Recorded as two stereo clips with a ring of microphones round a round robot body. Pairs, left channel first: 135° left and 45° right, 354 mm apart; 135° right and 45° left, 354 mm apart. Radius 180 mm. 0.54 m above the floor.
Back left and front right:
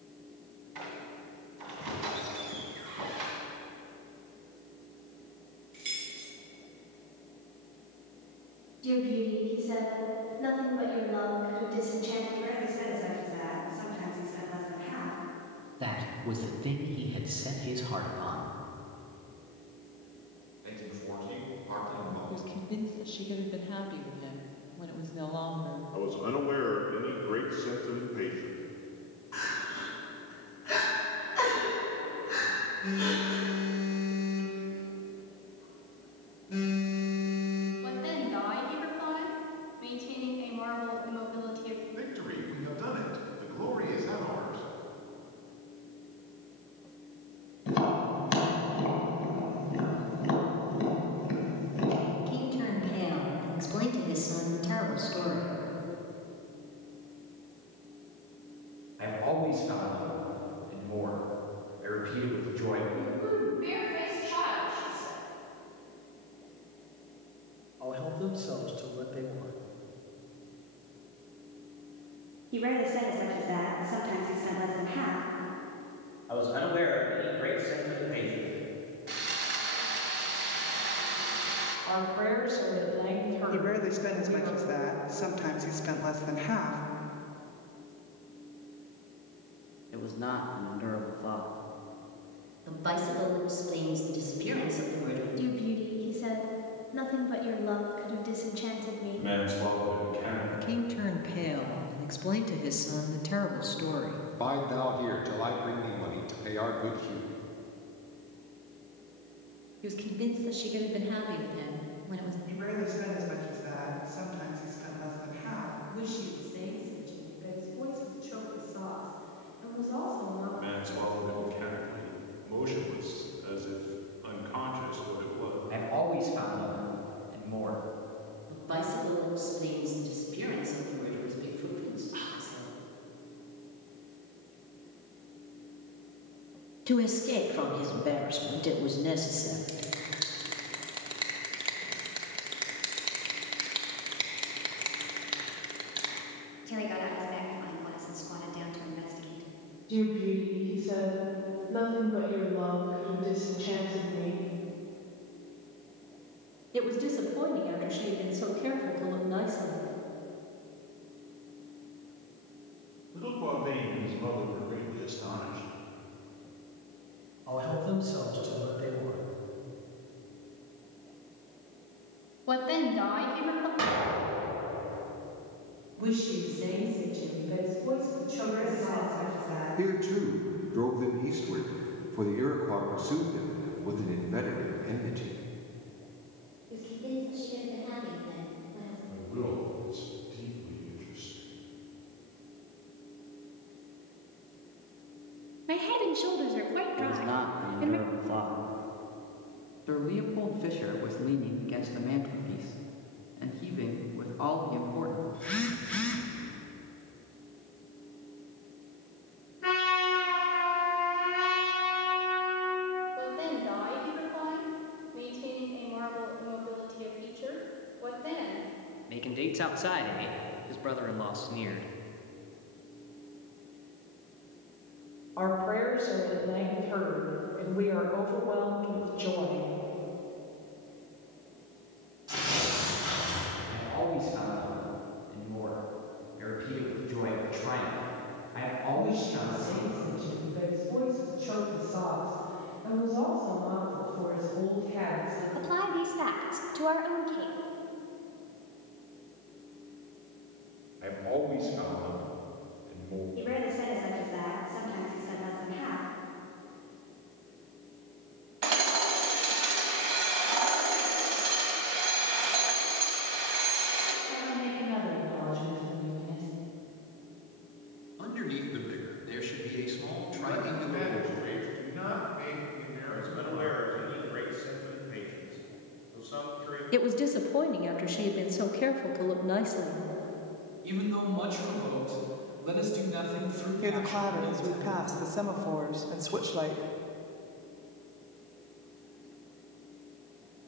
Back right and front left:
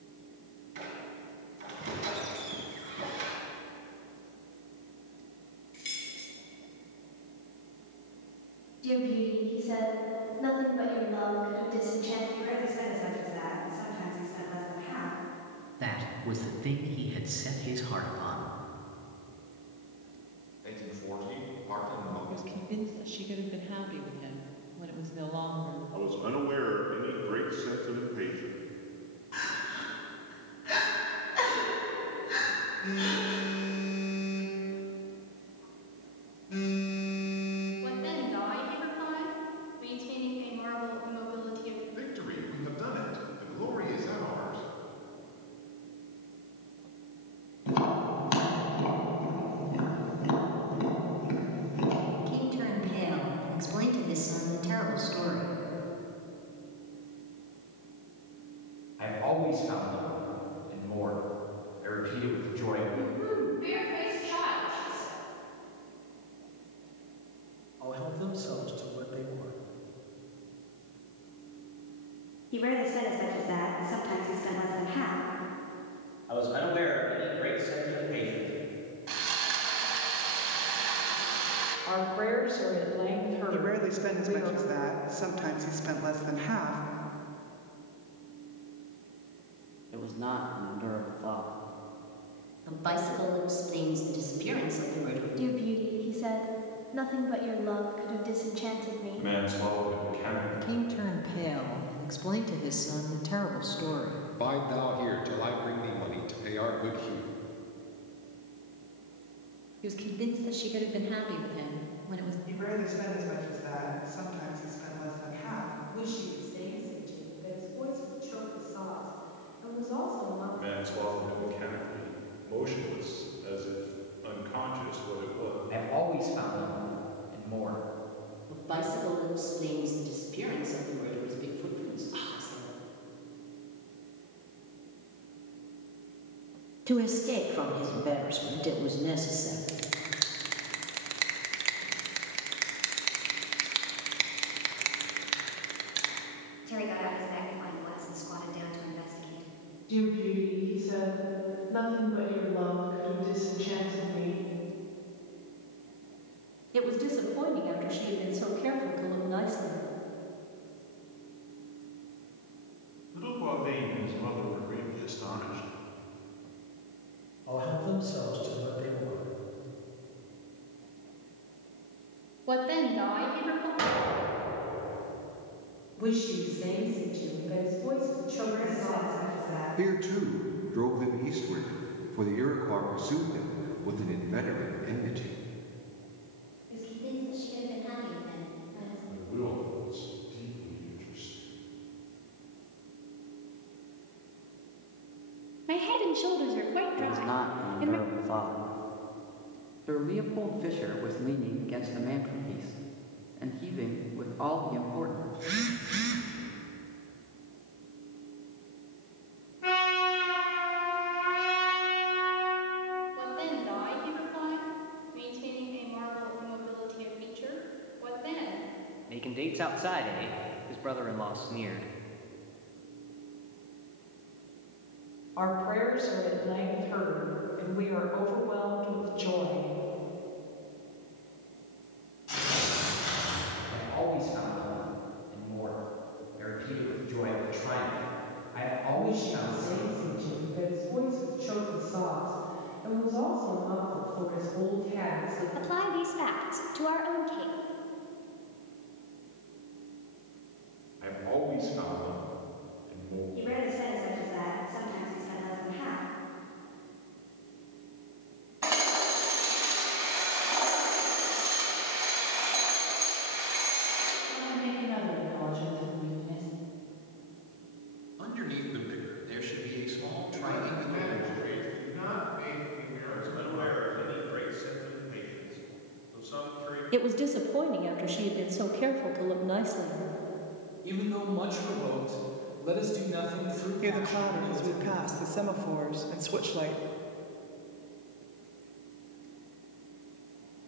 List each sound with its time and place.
0.8 s a squeak: 20° right, 2 m
5.7 s keys jangling: 75° right, 3 m
8.8 s a woman speaking: 150° right, 3 m
12.3 s a woman speaking: 100° right, 3 m
15.8 s a man speaking: 20° left, 1.0 m
20.6 s a man speaking: 85° right, 2.5 m
22.3 s a woman speaking: 75° left, 0.8 m
25.9 s a man speaking: 80° left, 0.8 m
29.3 s crying: 145° right, 3 m
32.8 s a phone buzzing: 175° right, 1.3 m
37.8 s a woman speaking: 175° left, 1.8 m
42.0 s a man speaking: 85° right, 2 m
47.7 s tapping: 170° right, 2 m
52.2 s a woman speaking: 65° left, 1.7 m
59.0 s a man speaking: 100° right, 2.5 m
62.9 s a woman speaking: 80° right, 2.5 m
67.8 s a man speaking: 40° left, 1.2 m
72.5 s a woman speaking: 95° right, 0.9 m
76.3 s a man speaking: 140° right, 3 m
79.1 s sawing: 15° left, 0.7 m
81.9 s a woman speaking: 50° right, 1.8 m
83.5 s a woman speaking: 85° left, 0.8 m
89.9 s a man speaking: 100° left, 0.7 m
92.7 s a woman speaking: 10° left, 1.7 m
95.4 s a woman speaking: 130° left, 1.0 m
99.2 s a man speaking: 115° right, 3 m
100.5 s a woman speaking: 160° left, 0.7 m
104.4 s a man speaking: 155° right, 0.8 m
109.8 s a woman speaking: 5° right, 1.1 m
112.5 s a woman speaking: 105° right, 3.5 m
115.9 s a woman speaking: 170° right, 2.5 m
120.5 s a man speaking: 15° right, 1.7 m
125.7 s a man speaking: 70° right, 2 m
128.5 s a woman speaking: 15° right, 1.5 m
132.1 s whispering: 5° right, 0.7 m
136.9 s a woman speaking: 120° left, 0.8 m
139.7 s a finger snap: 30° left, 0.6 m
146.7 s a woman speaking: 170° right, 2.5 m
149.9 s a woman speaking: 150° right, 1.8 m
156.7 s a woman speaking: 25° left, 1.2 m
163.1 s a man speaking: 120° right, 2 m
167.5 s a man speaking: 70° right, 2.5 m
172.5 s a woman speaking: 105° left, 1.1 m
173.8 s an explosion: 10° right, 1.4 m
176.0 s a woman speaking: 50° right, 2.5 m
178.4 s a woman speaking: 85° right, 2.5 m
179.8 s a man speaking: 30° left, 0.8 m
186.7 s a woman speaking: 115° right, 2 m
189.1 s a man speaking: 130° right, 3 m
195.7 s a woman speaking: 5° right, 0.9 m
197.0 s a man speaking: 70° right, 0.6 m
199.9 s a man speaking: 130° left, 0.9 m
205.3 s a phone buzzing: 55° left, 0.6 m
209.6 s a trumpet: 170° right, 3 m
213.2 s a woman speaking: 40° left, 1.6 m
219.1 s a man speaking: 125° left, 0.7 m
225.4 s a woman speaking: 140° right, 2 m
232.3 s tearing paper: 125° right, 3 m
233.7 s a man speaking: 175° right, 2.5 m
238.9 s a woman speaking: 45° right, 3 m
245.6 s a woman speaking: 100° right, 0.8 m
251.0 s a man speaking: 5° left, 1.7 m
253.3 s a woman speaking: 165° right, 2.0 m
258.6 s hammering: 35° right, 1.3 m
264.2 s a woman speaking: 135° right, 3 m
268.2 s a man speaking: 85° left, 1.3 m
270.3 s a man speaking: 160° right, 3 m
273.1 s a man speaking: 170° right, 2 m
276.9 s a woman speaking: 95° left, 0.7 m
280.8 s a man speaking: 35° right, 1.8 m
283.8 s a woman speaking: 20° left, 0.6 m